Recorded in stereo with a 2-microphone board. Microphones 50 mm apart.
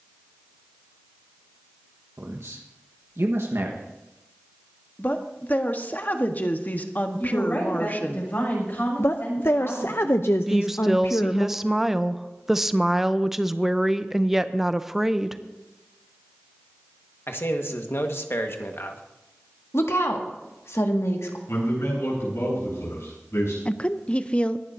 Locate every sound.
2.2 s a man speaking: 65° right (ahead or behind), 1.3 m
5.0 s a woman speaking: 40° left (ahead or behind), 1.3 m
7.2 s a woman speaking: 50° left (ahead or behind), 6 m
9.0 s a woman speaking: 60° left (ahead or behind), 0.7 m
10.5 s a woman speaking: 5° right (ahead or behind), 0.6 m
17.3 s a man speaking: 60° left (ahead or behind), 1.5 m
19.7 s a woman speaking: 80° left, 1.9 m
21.5 s a man speaking: 80° left, 9.5 m
23.6 s a woman speaking: 25° left (ahead or behind), 0.7 m